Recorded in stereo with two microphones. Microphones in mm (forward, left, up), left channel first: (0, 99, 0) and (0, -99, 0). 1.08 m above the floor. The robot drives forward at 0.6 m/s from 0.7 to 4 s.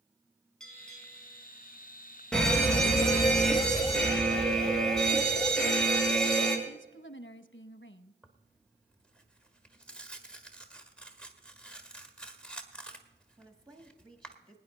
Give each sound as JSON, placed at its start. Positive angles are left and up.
{"t": 0.6, "sound": "a bell", "side_deg": 0, "distance_m": 3.5}
{"t": 2.3, "sound": "a fire alarm", "side_deg": 5, "distance_m": 2.0}
{"t": 6.7, "sound": "a woman speaking", "side_deg": 70, "distance_m": 0.9}
{"t": 8.2, "sound": "tearing paper", "side_deg": 5, "distance_m": 1.6}
{"t": 13.4, "sound": "a woman speaking", "side_deg": -20, "distance_m": 1.6}